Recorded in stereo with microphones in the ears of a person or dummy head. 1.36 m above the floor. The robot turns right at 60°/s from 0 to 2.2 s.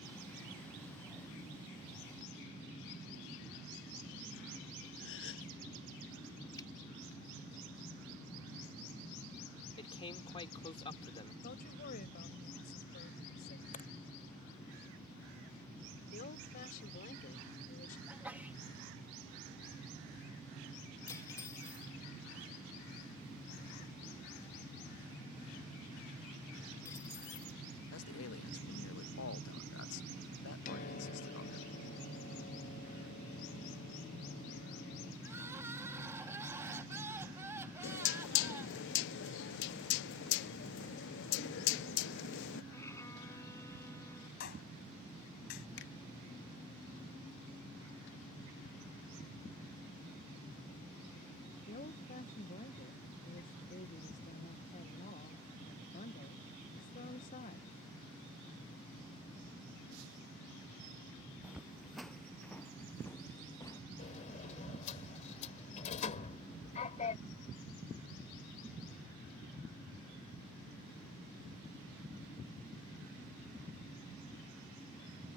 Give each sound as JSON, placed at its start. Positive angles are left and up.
{"t": 5.0, "sound": "a gasp", "side_deg": 85}
{"t": 6.6, "sound": "a finger snap", "side_deg": 30}
{"t": 9.8, "sound": "a man speaking", "side_deg": 25}
{"t": 11.4, "sound": "a woman speaking", "side_deg": 45}
{"t": 13.7, "sound": "a crack", "side_deg": 40}
{"t": 16.1, "sound": "a woman speaking", "side_deg": 55}
{"t": 18.1, "sound": "a sneeze", "side_deg": -10}
{"t": 21.1, "sound": "cutlery clinking", "side_deg": 25}
{"t": 27.9, "sound": "a man speaking", "side_deg": 75}
{"t": 30.6, "sound": "a piano", "side_deg": 55}
{"t": 35.2, "sound": "crying", "side_deg": -10}
{"t": 37.8, "sound": "knocking", "side_deg": 70}
{"t": 42.7, "sound": "a violin", "side_deg": 10}
{"t": 44.4, "sound": "a clap", "side_deg": 50}
{"t": 45.8, "sound": "a finger snap", "side_deg": 80}
{"t": 51.7, "sound": "a woman speaking", "side_deg": 35}
{"t": 61.4, "sound": "footsteps", "side_deg": 0}
{"t": 64.0, "sound": "a sliding door", "side_deg": 50}